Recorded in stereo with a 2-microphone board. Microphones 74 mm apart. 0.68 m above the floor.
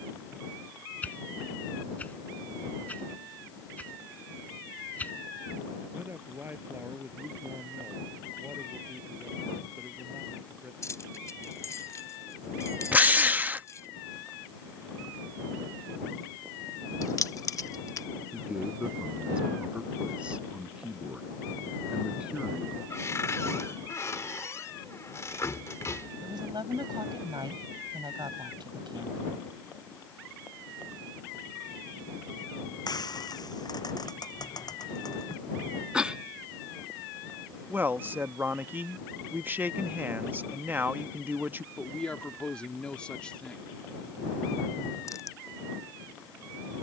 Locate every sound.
1.0 s a whoosh: 20° left (ahead or behind)
5.9 s a man speaking: 30° right (ahead or behind)
10.8 s keys jangling: 40° left (ahead or behind)
12.9 s a drill: 20° right (ahead or behind)
17.0 s keys jangling: 50° left (ahead or behind)
18.3 s a man speaking: 15° right (ahead or behind)
22.9 s a cupboard door: 40° left (ahead or behind)
26.2 s a woman speaking: 75° right (ahead or behind)
32.9 s frying: 60° left (ahead or behind)
35.9 s a cough: 10° right (ahead or behind)
37.7 s a man speaking: 25° right (ahead or behind)
41.8 s a man speaking: 15° left (ahead or behind)
45.1 s crushing: 45° left (ahead or behind)